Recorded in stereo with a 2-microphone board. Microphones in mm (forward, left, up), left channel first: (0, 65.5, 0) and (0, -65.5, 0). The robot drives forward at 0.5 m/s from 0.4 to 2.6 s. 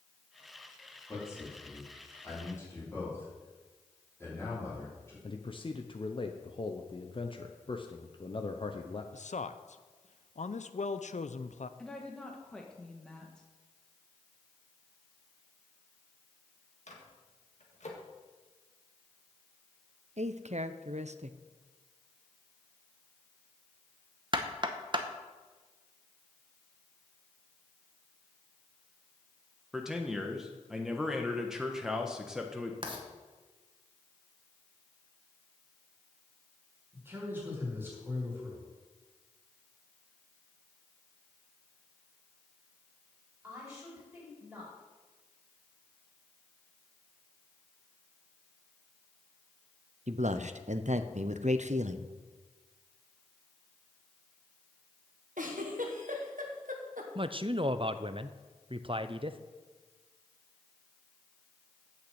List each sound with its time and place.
1.1 s a man speaking: 20° left (ahead or behind), 4.5 m
5.2 s a man speaking: 40° left (ahead or behind), 0.7 m
9.1 s a man speaking: 65° left (ahead or behind), 0.6 m
11.8 s a woman speaking: 5° left (ahead or behind), 1.2 m
16.9 s a microwave: 60° left (ahead or behind), 1.7 m
20.2 s a man speaking: 60° right (ahead or behind), 0.5 m
24.3 s knocking: 35° right (ahead or behind), 0.8 m
29.7 s a man speaking: 5° right (ahead or behind), 1.0 m
32.8 s writing: 40° right (ahead or behind), 1.4 m
36.9 s a man speaking: 15° right (ahead or behind), 6 m
43.4 s a woman speaking: 5° right (ahead or behind), 6 m
50.1 s a man speaking: 60° right (ahead or behind), 0.7 m
55.4 s a giggle: 80° right, 1.5 m
57.1 s a man speaking: 40° right (ahead or behind), 0.5 m